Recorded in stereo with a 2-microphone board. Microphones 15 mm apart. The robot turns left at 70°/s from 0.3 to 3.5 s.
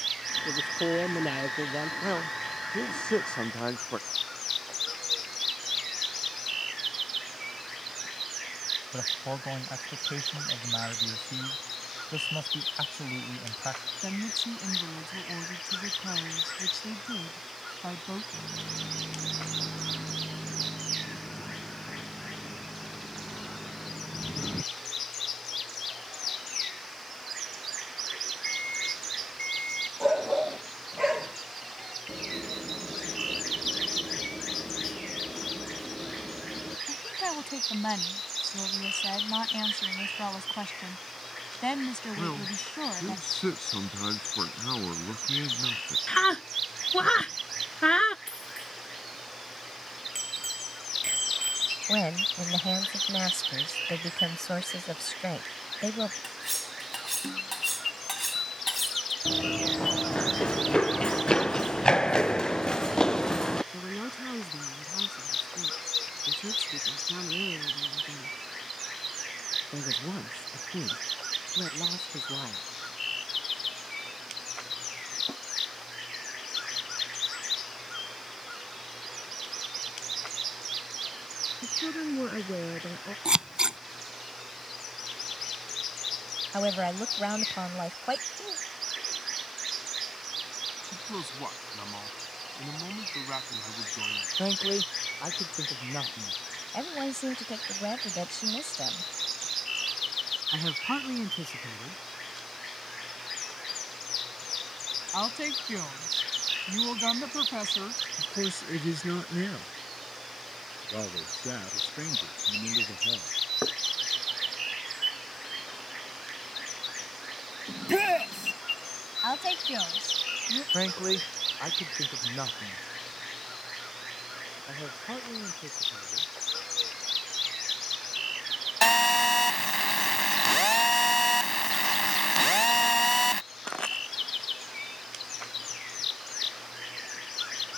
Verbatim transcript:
It was poor, maniacal one. Well, he's sick sometimes, but... With a foregoing expectation of the matter be received, this must be absolutely impractical. Then the two invalids were ordered to repose, which they did, by boat. I think I will take the money, Sylvia said, not answering Estralla's question. Then Mister Wheat well, will be sure that... He'll sit sometimes for an hour looking at nothing. Ah! Wah! Ah! When, in the hands of masters, they become sources of strength, they will... There were no times now in the house of the street. The church speakers dominated everything. There was once a king who had lost his wife. The children were aware that... However, I looked round upon life quite... Suppose what, Maman? In a moment the rat and I would join us. Frankly, I could think of nothing. Everyone seemed to take for granted that she missed them. I have partly anticipated. I'll take Jones. You will gun the professor. Of course, it is not now. While they sat, a stranger came into the hall. Yes! I'll take Jones. You... Frankly, I could think of nothing. I have partly anticipated.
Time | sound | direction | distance
0.5 | a man speaking | 20° right | ?
2.0 | a man speaking | 170° right | ?
8.9 | a man speaking | 15° left (ahead or behind) | ?
14.0 | a woman speaking | 5° left (ahead or behind) | ?
18.3 | a microwave | 80° left | ?
28.4 | an alarm clock | 80° left | ?
30.0 | a shout | 35° right (ahead or behind) | ?
32.1 | writing | 25° left (ahead or behind) | ?
36.9 | a woman speaking | 50° left (ahead or behind) | ?
42.2 | a man speaking | 35° left (ahead or behind) | ?
46.1 | a scream | 60° left (ahead or behind) | ?
48.3 | a dropped coin | 30° left (ahead or behind) | ?
50.1 | a bicycle bell | 20° right (ahead or behind) | ?
51.9 | a woman speaking | 25° left (ahead or behind) | ?
56.2 | cutlery clinking | 5° left (ahead or behind) | ?
59.2 | running footsteps | 65° left (ahead or behind) | ?
63.7 | a woman speaking | 30° left (ahead or behind) | ?
69.7 | a woman speaking | 60° left (ahead or behind) | ?
75.3 | a snare drum | 10° right (ahead or behind) | ?
81.6 | a woman speaking | 70° left (ahead or behind) | ?
83.2 | scissors | 55° right (ahead or behind) | ?
86.5 | a woman speaking | 15° right (ahead or behind) | ?
90.9 | a man speaking | 10° right (ahead or behind) | ?
94.4 | a man speaking | 35° left (ahead or behind) | ?
96.7 | a woman speaking | 30° left (ahead or behind) | ?
100.5 | a man speaking | 20° left (ahead or behind) | ?
105.1 | a woman speaking | centre (ahead or behind) | ?
108.2 | a man speaking | centre (ahead or behind) | ?
110.9 | a man speaking | 50° left (ahead or behind) | ?
113.6 | knocking | 20° left (ahead or behind) | ?
117.7 | a shout | 25° right (ahead or behind) | ?
119.2 | a woman speaking | 35° left (ahead or behind) | ?
120.7 | a man speaking | 45° left (ahead or behind) | ?
124.7 | a man speaking | 55° left (ahead or behind) | ?
128.8 | a phone buzzing | 10° left (ahead or behind) | ?
133.7 | crushing | 80° left | ?